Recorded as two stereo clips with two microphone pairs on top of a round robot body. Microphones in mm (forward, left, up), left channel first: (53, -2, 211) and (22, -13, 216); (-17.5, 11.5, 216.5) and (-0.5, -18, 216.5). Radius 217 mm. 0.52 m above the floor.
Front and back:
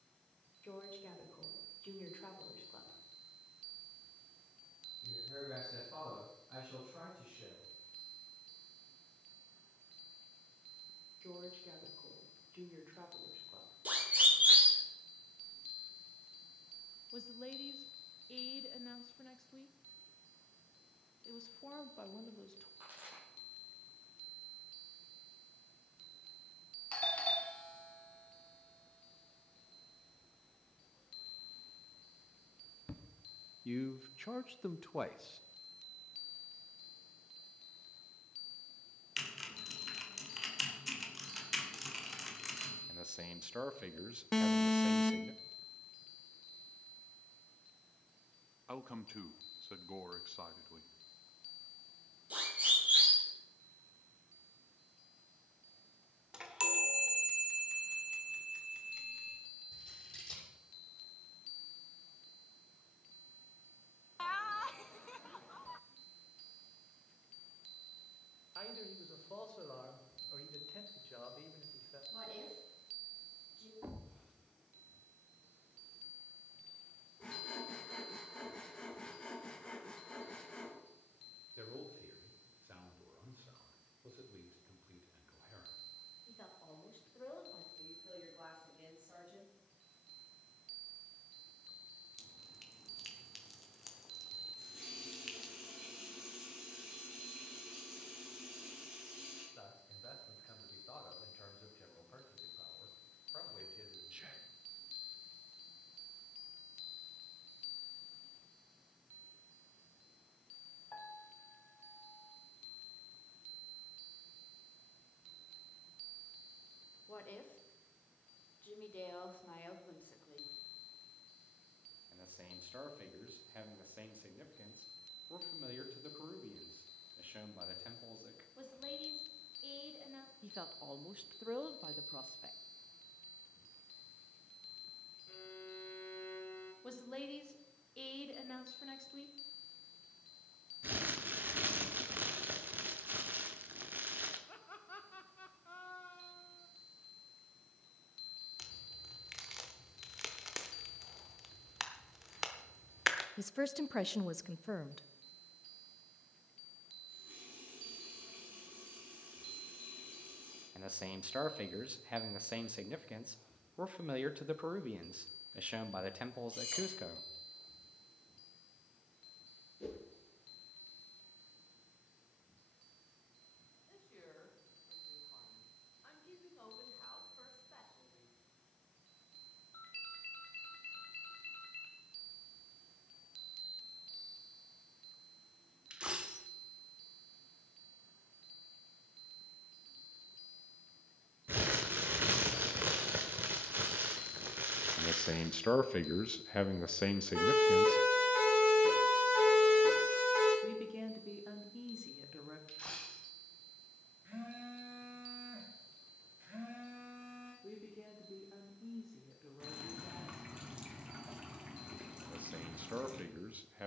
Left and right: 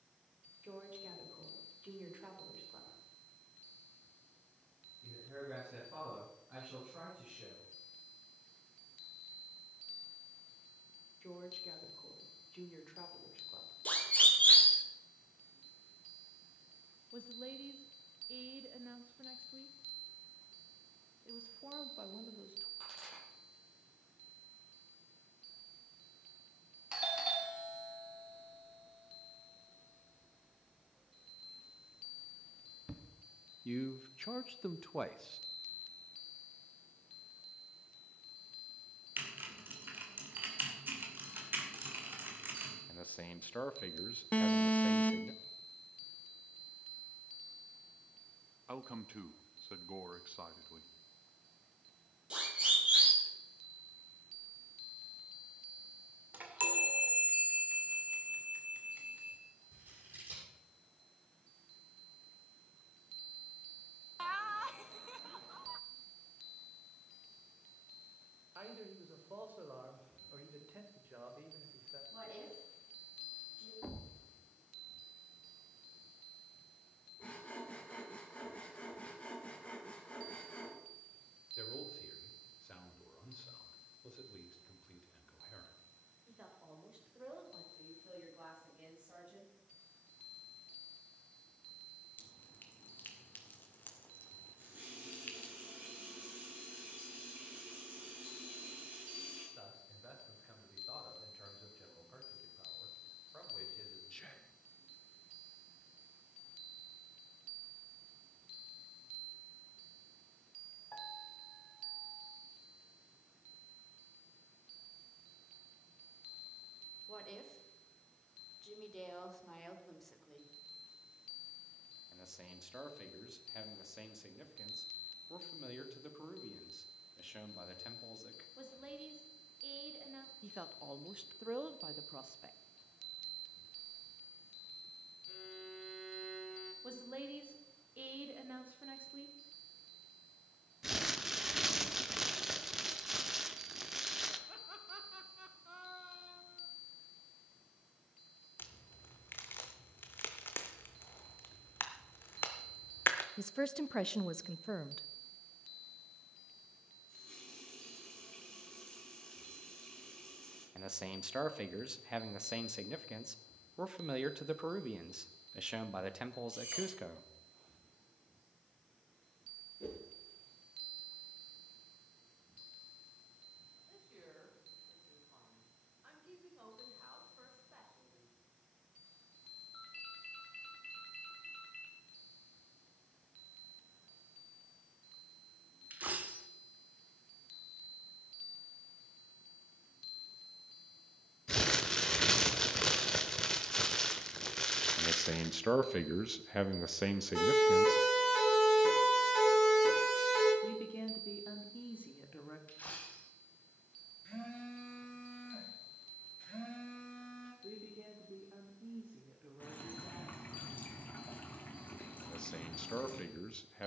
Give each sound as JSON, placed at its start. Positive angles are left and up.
{"t": 0.6, "sound": "a woman speaking", "azimuth_deg": -15, "distance_m": 3.0}
{"t": 5.0, "sound": "a man speaking", "azimuth_deg": -105, "distance_m": 7.0}
{"t": 11.2, "sound": "a woman speaking", "azimuth_deg": -170, "distance_m": 3.0}
{"t": 13.8, "sound": "a siren", "azimuth_deg": 160, "distance_m": 3.0}
{"t": 17.1, "sound": "a woman speaking", "azimuth_deg": -45, "distance_m": 1.0}
{"t": 21.2, "sound": "a woman speaking", "azimuth_deg": -40, "distance_m": 1.7}
{"t": 22.8, "sound": "a pop", "azimuth_deg": -135, "distance_m": 8.0}
{"t": 26.9, "sound": "a doorbell", "azimuth_deg": 0, "distance_m": 2.0}
{"t": 33.6, "sound": "a man speaking", "azimuth_deg": 60, "distance_m": 0.9}
{"t": 39.2, "sound": "typing on a keyboard", "azimuth_deg": -70, "distance_m": 2.5}
{"t": 42.9, "sound": "a man speaking", "azimuth_deg": 135, "distance_m": 0.9}
{"t": 44.3, "sound": "an alarm", "azimuth_deg": 85, "distance_m": 0.8}
{"t": 48.7, "sound": "a man speaking", "azimuth_deg": -95, "distance_m": 0.9}
{"t": 52.3, "sound": "a siren", "azimuth_deg": -120, "distance_m": 6.5}
{"t": 56.3, "sound": "a chime", "azimuth_deg": -95, "distance_m": 1.9}
{"t": 59.7, "sound": "scissors", "azimuth_deg": -45, "distance_m": 7.0}
{"t": 64.2, "sound": "laughter", "azimuth_deg": -5, "distance_m": 0.7}
{"t": 68.5, "sound": "a man speaking", "azimuth_deg": -40, "distance_m": 2.5}
{"t": 72.1, "sound": "a woman speaking", "azimuth_deg": -95, "distance_m": 8.0}
{"t": 73.8, "sound": "a thud", "azimuth_deg": -140, "distance_m": 0.8}
{"t": 77.2, "sound": "sawing", "azimuth_deg": 70, "distance_m": 3.0}
{"t": 81.6, "sound": "a man speaking", "azimuth_deg": -175, "distance_m": 2.5}
{"t": 86.3, "sound": "a woman speaking", "azimuth_deg": -5, "distance_m": 3.5}
{"t": 87.7, "sound": "a woman speaking", "azimuth_deg": -115, "distance_m": 7.0}
{"t": 92.2, "sound": "dripping", "azimuth_deg": 105, "distance_m": 2.5}
{"t": 94.6, "sound": "a running tap", "azimuth_deg": -95, "distance_m": 7.5}
{"t": 99.5, "sound": "a man speaking", "azimuth_deg": 10, "distance_m": 3.5}
{"t": 104.1, "sound": "whispering", "azimuth_deg": 160, "distance_m": 1.0}
{"t": 110.9, "sound": "a piano", "azimuth_deg": 75, "distance_m": 1.4}
{"t": 117.1, "sound": "a woman speaking", "azimuth_deg": 35, "distance_m": 2.5}
{"t": 122.1, "sound": "a man speaking", "azimuth_deg": -135, "distance_m": 1.9}
{"t": 128.6, "sound": "a woman speaking", "azimuth_deg": -115, "distance_m": 2.5}
{"t": 130.4, "sound": "a woman speaking", "azimuth_deg": -115, "distance_m": 1.0}
{"t": 135.3, "sound": "a violin", "azimuth_deg": 25, "distance_m": 1.1}
{"t": 136.8, "sound": "a woman speaking", "azimuth_deg": -40, "distance_m": 2.5}
{"t": 140.8, "sound": "crumpling", "azimuth_deg": -140, "distance_m": 0.9}
{"t": 144.5, "sound": "laughter", "azimuth_deg": 0, "distance_m": 1.8}
{"t": 148.6, "sound": "a crack", "azimuth_deg": 115, "distance_m": 0.6}
{"t": 153.4, "sound": "a woman speaking", "azimuth_deg": 75, "distance_m": 0.8}
{"t": 157.1, "sound": "a running tap", "azimuth_deg": -175, "distance_m": 5.5}
{"t": 160.8, "sound": "a man speaking", "azimuth_deg": -120, "distance_m": 1.2}
{"t": 166.5, "sound": "cutlery clinking", "azimuth_deg": -30, "distance_m": 5.0}
{"t": 169.8, "sound": "a whoosh", "azimuth_deg": 80, "distance_m": 3.5}
{"t": 173.9, "sound": "a woman speaking", "azimuth_deg": -15, "distance_m": 4.0}
{"t": 179.7, "sound": "a ringtone", "azimuth_deg": 40, "distance_m": 1.8}
{"t": 185.9, "sound": "a dropped coin", "azimuth_deg": -100, "distance_m": 0.5}
{"t": 191.5, "sound": "crumpling", "azimuth_deg": -170, "distance_m": 0.7}
{"t": 195.0, "sound": "a man speaking", "azimuth_deg": 15, "distance_m": 0.9}
{"t": 197.3, "sound": "a siren", "azimuth_deg": -140, "distance_m": 9.0}
{"t": 200.6, "sound": "a woman speaking", "azimuth_deg": 125, "distance_m": 2.0}
{"t": 202.7, "sound": "a dropped coin", "azimuth_deg": 80, "distance_m": 1.1}
{"t": 204.2, "sound": "a phone buzzing", "azimuth_deg": 175, "distance_m": 3.0}
{"t": 207.6, "sound": "a woman speaking", "azimuth_deg": -65, "distance_m": 2.5}
{"t": 209.6, "sound": "dripping", "azimuth_deg": 135, "distance_m": 2.5}
{"t": 212.2, "sound": "a man speaking", "azimuth_deg": 170, "distance_m": 1.1}